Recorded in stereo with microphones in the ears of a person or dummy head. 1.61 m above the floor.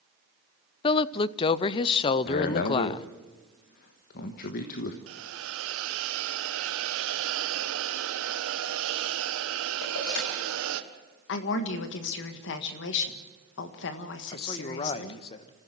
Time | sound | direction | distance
0.8 | a woman speaking | 30° left (ahead or behind) | 0.6 m
2.2 | a man speaking | 50° left (ahead or behind) | 1.2 m
5.1 | a hiss | 80° right | 1.4 m
9.8 | keys jangling | 80° left | 6.5 m
11.3 | a woman speaking | 70° left (ahead or behind) | 1.7 m
14.3 | a man speaking | 30° left (ahead or behind) | 1.2 m